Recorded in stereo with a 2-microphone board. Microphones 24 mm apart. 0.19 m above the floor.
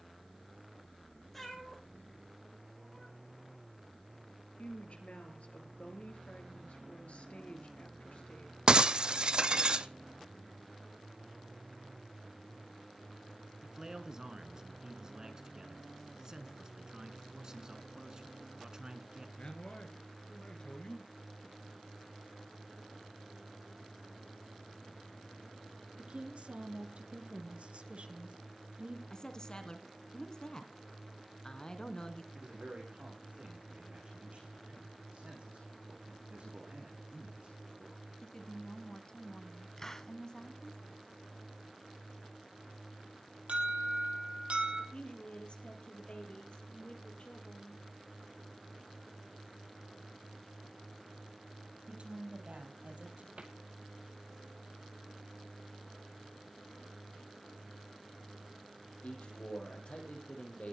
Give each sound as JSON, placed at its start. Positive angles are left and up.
{"t": 1.3, "sound": "a cat meowing", "side_deg": 10, "distance_m": 5.0}
{"t": 4.6, "sound": "a woman speaking", "side_deg": 70, "distance_m": 3.5}
{"t": 8.7, "sound": "breaking glass", "side_deg": -45, "distance_m": 0.6}
{"t": 13.6, "sound": "a man speaking", "side_deg": -35, "distance_m": 2.5}
{"t": 19.4, "sound": "a man speaking", "side_deg": 50, "distance_m": 3.0}
{"t": 26.0, "sound": "a woman speaking", "side_deg": -65, "distance_m": 2.5}
{"t": 29.1, "sound": "a woman speaking", "side_deg": 35, "distance_m": 2.0}
{"t": 32.3, "sound": "a man speaking", "side_deg": -65, "distance_m": 10.0}
{"t": 38.2, "sound": "a woman speaking", "side_deg": 30, "distance_m": 1.6}
{"t": 39.8, "sound": "a hiss", "side_deg": 20, "distance_m": 0.7}
{"t": 43.5, "sound": "an alarm", "side_deg": -80, "distance_m": 7.5}
{"t": 44.9, "sound": "a woman speaking", "side_deg": 50, "distance_m": 4.5}
{"t": 51.9, "sound": "a woman speaking", "side_deg": -60, "distance_m": 6.0}
{"t": 53.4, "sound": "a cupboard door", "side_deg": -55, "distance_m": 1.8}
{"t": 59.0, "sound": "a man speaking", "side_deg": 70, "distance_m": 7.0}